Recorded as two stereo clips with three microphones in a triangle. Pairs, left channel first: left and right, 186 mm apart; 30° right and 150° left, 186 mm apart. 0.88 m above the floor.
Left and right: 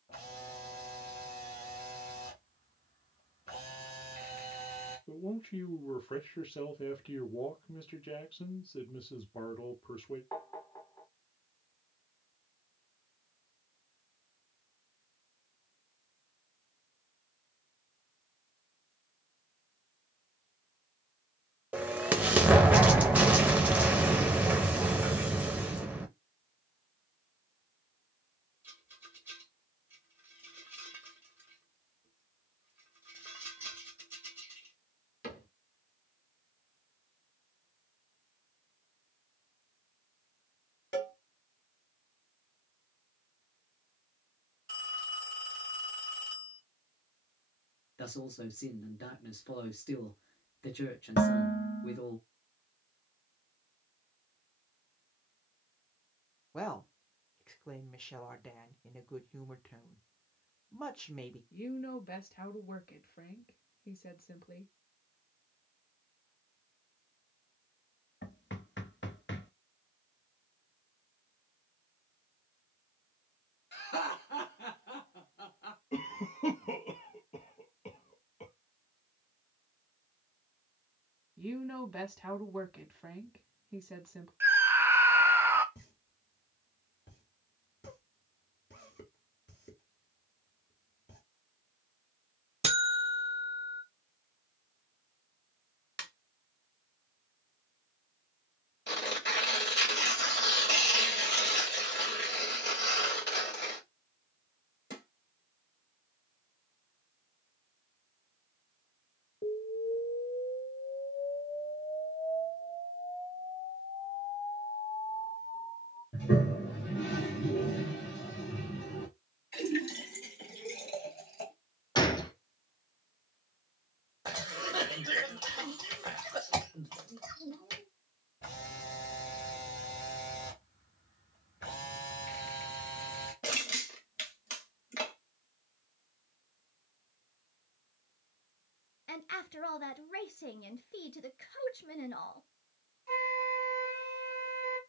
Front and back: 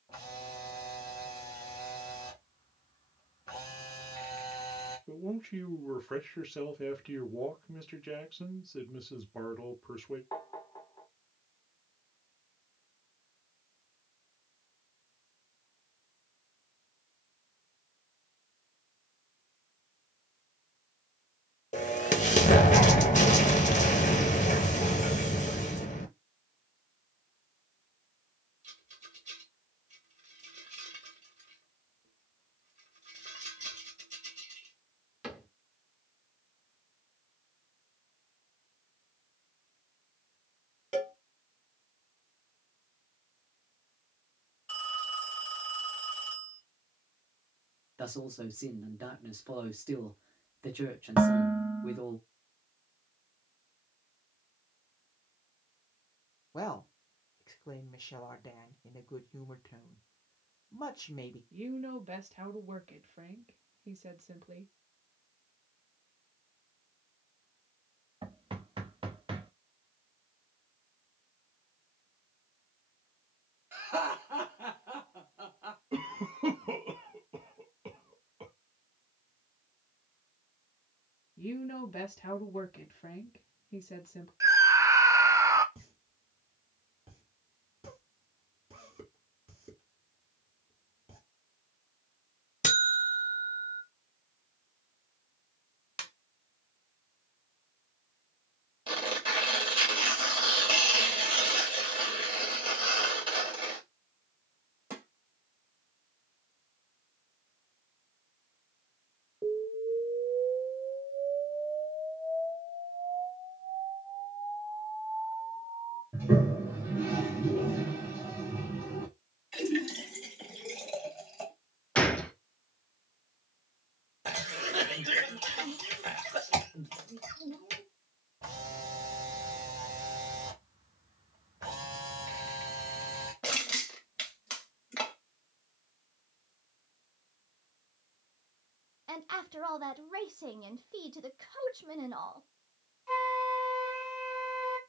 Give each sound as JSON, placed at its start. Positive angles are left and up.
{"t": 0.1, "sound": "a camera shutter", "azimuth_deg": 35, "distance_m": 1.5}
{"t": 5.1, "sound": "a man speaking", "azimuth_deg": 60, "distance_m": 0.9}
{"t": 10.3, "sound": "tapping", "azimuth_deg": 25, "distance_m": 0.7}
{"t": 21.7, "sound": "an explosion", "azimuth_deg": -10, "distance_m": 0.7}
{"t": 28.6, "sound": "a rattle", "azimuth_deg": -165, "distance_m": 1.0}
{"t": 35.2, "sound": "a cupboard door", "azimuth_deg": 65, "distance_m": 1.6}
{"t": 40.9, "sound": "a cowbell", "azimuth_deg": 100, "distance_m": 1.7}
{"t": 44.7, "sound": "a phone ringing", "azimuth_deg": 50, "distance_m": 1.7}
{"t": 48.0, "sound": "a man speaking", "azimuth_deg": 75, "distance_m": 1.6}
{"t": 51.2, "sound": "dishes clattering", "azimuth_deg": 65, "distance_m": 1.1}
{"t": 56.5, "sound": "a woman speaking", "azimuth_deg": 10, "distance_m": 0.8}
{"t": 61.5, "sound": "a woman speaking", "azimuth_deg": 110, "distance_m": 0.8}
{"t": 68.2, "sound": "knocking", "azimuth_deg": 90, "distance_m": 0.7}
{"t": 73.7, "sound": "laughter", "azimuth_deg": 75, "distance_m": 1.7}
{"t": 75.9, "sound": "a cough", "azimuth_deg": 110, "distance_m": 0.7}
{"t": 81.4, "sound": "a woman speaking", "azimuth_deg": 0, "distance_m": 0.9}
{"t": 84.4, "sound": "a scream", "azimuth_deg": -155, "distance_m": 0.5}
{"t": 85.8, "sound": "a pop", "azimuth_deg": 90, "distance_m": 2.0}
{"t": 92.6, "sound": "a buzzer", "azimuth_deg": -50, "distance_m": 0.6}
{"t": 96.0, "sound": "a ringtone", "azimuth_deg": -85, "distance_m": 1.4}
{"t": 98.9, "sound": "tearing paper", "azimuth_deg": 90, "distance_m": 1.9}
{"t": 104.9, "sound": "a snare drum", "azimuth_deg": 70, "distance_m": 2.0}
{"t": 109.4, "sound": "an explosion", "azimuth_deg": 75, "distance_m": 0.9}
{"t": 116.1, "sound": "a toilet flushing", "azimuth_deg": 70, "distance_m": 1.2}
{"t": 119.5, "sound": "a splash", "azimuth_deg": 60, "distance_m": 2.0}
{"t": 122.0, "sound": "a gunshot", "azimuth_deg": 45, "distance_m": 0.5}
{"t": 124.2, "sound": "a cough", "azimuth_deg": -160, "distance_m": 1.4}
{"t": 128.4, "sound": "a camera shutter", "azimuth_deg": 80, "distance_m": 2.0}
{"t": 133.4, "sound": "crushing", "azimuth_deg": 55, "distance_m": 1.6}
{"t": 139.1, "sound": "a woman speaking", "azimuth_deg": 90, "distance_m": 0.5}
{"t": 143.1, "sound": "a flute", "azimuth_deg": 65, "distance_m": 1.6}